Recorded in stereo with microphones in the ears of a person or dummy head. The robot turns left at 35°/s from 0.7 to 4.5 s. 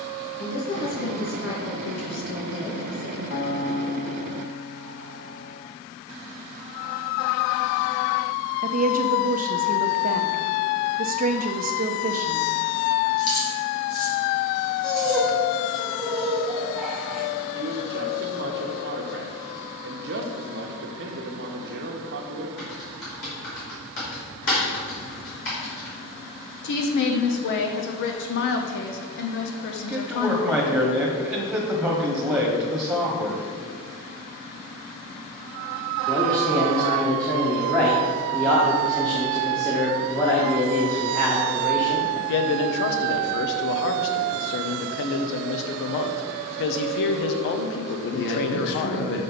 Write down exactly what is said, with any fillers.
Does the husband describe that creature still live the same way? At the edge of the bushes he looked back. The stranger was still fishing. He was just as much an autocrat, and just as much dependent upon general popularity. Cheese made in this way has a rich, mild taste, and most persons Get are to work, my dear Nick, and fit the Pokin's leg to the sawhorse. To understand this kind of determination right, we ought with attention to consider what idea it is we have of liberation. He had been entrusted at first to a harvester concern independent of Mister Beaumont, because he feared his own people wouldn't train her hard.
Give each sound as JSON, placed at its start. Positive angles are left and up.
{"t": 0.4, "sound": "a woman speaking", "azimuth_deg": 145, "distance_m": 2.5}
{"t": 3.3, "sound": "a piano", "azimuth_deg": 100, "distance_m": 1.2}
{"t": 8.6, "sound": "a woman speaking", "side_deg": -45, "distance_m": 0.5}
{"t": 13.2, "sound": "keys jangling", "side_deg": 70, "distance_m": 3.0}
{"t": 14.8, "sound": "laughter", "side_deg": 0, "distance_m": 1.5}
{"t": 17.5, "sound": "a man speaking", "side_deg": -60, "distance_m": 1.0}
{"t": 22.6, "sound": "typing on a keyboard", "side_deg": 65, "distance_m": 3.0}
{"t": 26.6, "sound": "a woman speaking", "side_deg": 65, "distance_m": 0.8}
{"t": 29.9, "sound": "a man speaking", "side_deg": -5, "distance_m": 1.2}
{"t": 36.1, "sound": "a man speaking", "side_deg": 5, "distance_m": 1.0}
{"t": 42.3, "sound": "a man speaking", "side_deg": 65, "distance_m": 0.7}
{"t": 48.1, "sound": "a man speaking", "side_deg": 65, "distance_m": 0.9}